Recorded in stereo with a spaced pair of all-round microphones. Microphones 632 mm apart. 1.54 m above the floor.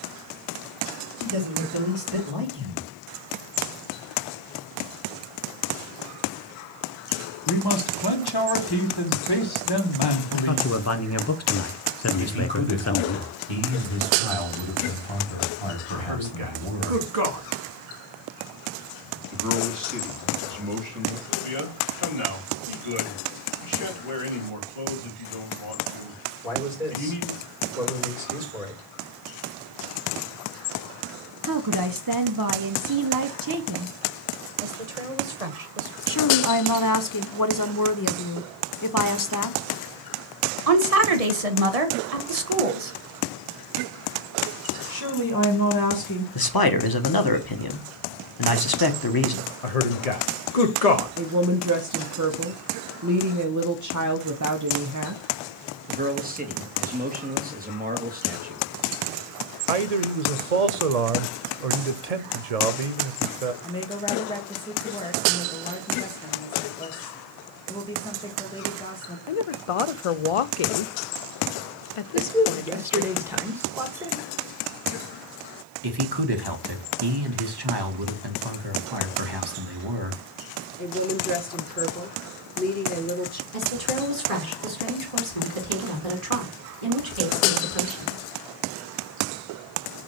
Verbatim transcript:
She doesn't look the least bit like him. We must clench our teeth and face them manfully. I thought you were binding your books tonight, said newspaper through some of it. He and his child would have been farther apart perhaps than we were. Good God! The girl was sitting, emotional. Olivia, come now, be good. You shan't wear any more clothes if you don't want to. Why was this? You need... What was the excuse for it? How could I stand by and see life taken? As the trail was fresh. Surely I am not asking what is unworthy of you, if I ask that. On Saturday, said Mother, at the schools. Surely I am not asking. The spider is of another opinion, and I suspect the reason. I heard him gasp. Good God! A woman dressed in purple, leading a little child without any hat. The girl was sitting, as motionless as a marble statue. Either he was a false alarm, or he'd attempt the job even if he felt... I may go rather recklessly to work and make a large investment in this book. It will be something for Lady Gosling. I never thought of her walking at this point yesterday time. What's it? If he could have helped it, he and his child would have been farther apart perhaps than they were. A woman dressed in purple, leading a little... Ch As the trail was fresh, the strange horseman could take it up at a trot, in which case he was a potion.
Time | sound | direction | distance
1.2 | a man speaking | 35° right (ahead or behind) | 2.5 m
7.5 | a man speaking | 35° left (ahead or behind) | 1.4 m
10.3 | a man speaking | 25° left (ahead or behind) | 0.8 m
12.2 | a man speaking | 45° left (ahead or behind) | 2.5 m
16.0 | a man speaking | 65° right (ahead or behind) | 2.5 m
19.3 | a man speaking | 30° right (ahead or behind) | 2.5 m
21.3 | a man speaking | 50° left (ahead or behind) | 3 m
26.4 | a man speaking | 70° left (ahead or behind) | 3.5 m
31.4 | a woman speaking | 35° right (ahead or behind) | 0.7 m
34.6 | a woman speaking | 70° right (ahead or behind) | 1.3 m
36.1 | a woman speaking | 30° left (ahead or behind) | 0.7 m
40.7 | a woman speaking | 65° right (ahead or behind) | 1.1 m
44.9 | a woman speaking | 30° left (ahead or behind) | 1.7 m
46.4 | a man speaking | 35° left (ahead or behind) | 1.1 m
49.6 | a man speaking | 70° left (ahead or behind) | 1.0 m
51.2 | a woman speaking | 30° right (ahead or behind) | 0.8 m
55.9 | a man speaking | 15° right (ahead or behind) | 1.8 m
59.7 | a man speaking | 75° right (ahead or behind) | 0.8 m
63.6 | a woman speaking | 10° left (ahead or behind) | 2.0 m
69.3 | a woman speaking | 60° left (ahead or behind) | 0.5 m
72.2 | a man speaking | 5° right (ahead or behind) | 2 m
75.8 | a man speaking | 40° right (ahead or behind) | 1.4 m
80.8 | a woman speaking | 15° left (ahead or behind) | 0.8 m
83.5 | a woman speaking | 60° right (ahead or behind) | 3 m